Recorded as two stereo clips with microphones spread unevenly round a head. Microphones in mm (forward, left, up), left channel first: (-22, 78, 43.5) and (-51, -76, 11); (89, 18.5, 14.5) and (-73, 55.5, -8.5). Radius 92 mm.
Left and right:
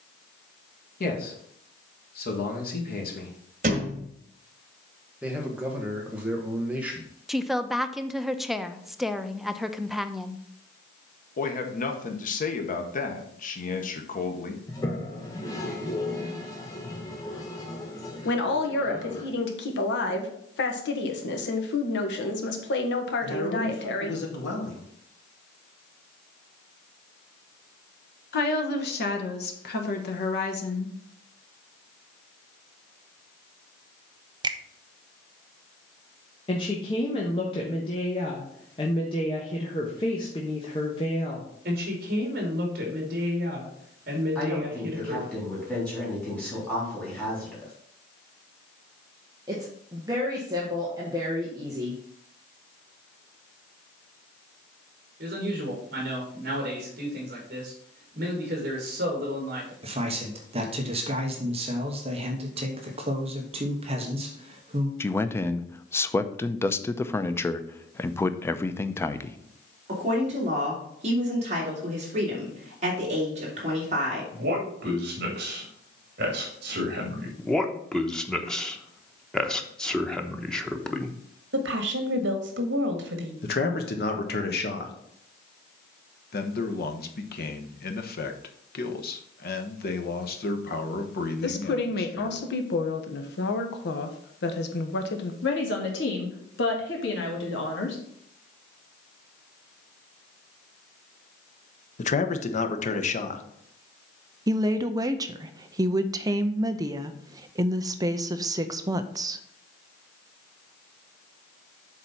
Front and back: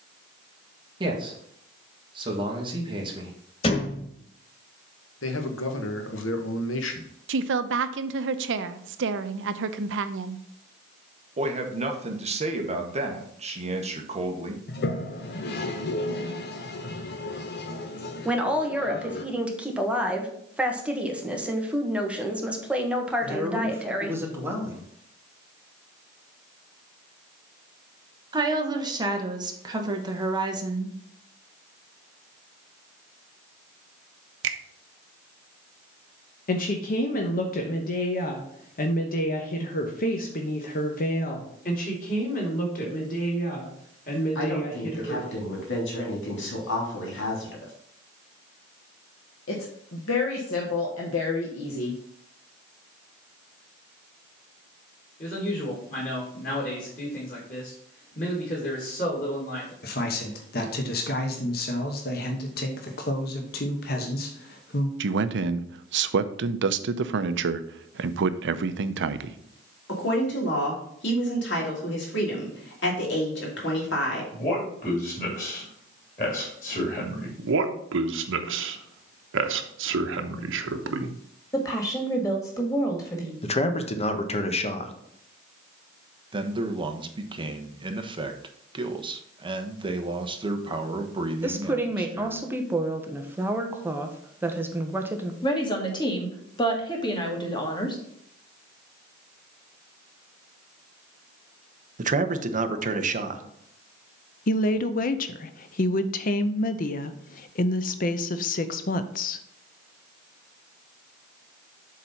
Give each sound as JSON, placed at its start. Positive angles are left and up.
{"t": 1.0, "sound": "a man speaking", "azimuth_deg": 110, "distance_m": 2.0}
{"t": 3.6, "sound": "a thud", "azimuth_deg": -50, "distance_m": 1.5}
{"t": 5.2, "sound": "a man speaking", "azimuth_deg": -20, "distance_m": 1.3}
{"t": 7.3, "sound": "a woman speaking", "azimuth_deg": 165, "distance_m": 0.7}
{"t": 11.4, "sound": "a man speaking", "azimuth_deg": 120, "distance_m": 1.4}
{"t": 14.7, "sound": "a toilet flushing", "azimuth_deg": 10, "distance_m": 0.9}
{"t": 18.2, "sound": "a woman speaking", "azimuth_deg": 85, "distance_m": 1.5}
{"t": 23.2, "sound": "a man speaking", "azimuth_deg": 90, "distance_m": 2.5}
{"t": 28.3, "sound": "a woman speaking", "azimuth_deg": 100, "distance_m": 1.4}
{"t": 34.4, "sound": "a finger snap", "azimuth_deg": -165, "distance_m": 0.6}
{"t": 36.5, "sound": "a woman speaking", "azimuth_deg": 20, "distance_m": 1.0}
{"t": 41.6, "sound": "a woman speaking", "azimuth_deg": -60, "distance_m": 2.5}
{"t": 44.4, "sound": "a woman speaking", "azimuth_deg": -5, "distance_m": 3.5}
{"t": 49.5, "sound": "a woman speaking", "azimuth_deg": -30, "distance_m": 1.3}
{"t": 55.2, "sound": "a man speaking", "azimuth_deg": -65, "distance_m": 2.5}
{"t": 59.8, "sound": "a man speaking", "azimuth_deg": -55, "distance_m": 1.1}
{"t": 65.0, "sound": "a man speaking", "azimuth_deg": 155, "distance_m": 0.7}
{"t": 69.9, "sound": "a woman speaking", "azimuth_deg": -45, "distance_m": 3.0}
{"t": 74.3, "sound": "a man speaking", "azimuth_deg": -65, "distance_m": 3.0}
{"t": 77.4, "sound": "a man speaking", "azimuth_deg": 165, "distance_m": 1.0}
{"t": 81.5, "sound": "a woman speaking", "azimuth_deg": -85, "distance_m": 1.6}
{"t": 83.4, "sound": "a man speaking", "azimuth_deg": 40, "distance_m": 1.2}
{"t": 86.3, "sound": "a man speaking", "azimuth_deg": 105, "distance_m": 1.2}
{"t": 91.4, "sound": "a woman speaking", "azimuth_deg": 90, "distance_m": 1.2}
{"t": 95.4, "sound": "a woman speaking", "azimuth_deg": 50, "distance_m": 2.0}
{"t": 102.0, "sound": "a man speaking", "azimuth_deg": 125, "distance_m": 0.9}
{"t": 104.5, "sound": "a woman speaking", "azimuth_deg": -50, "distance_m": 0.5}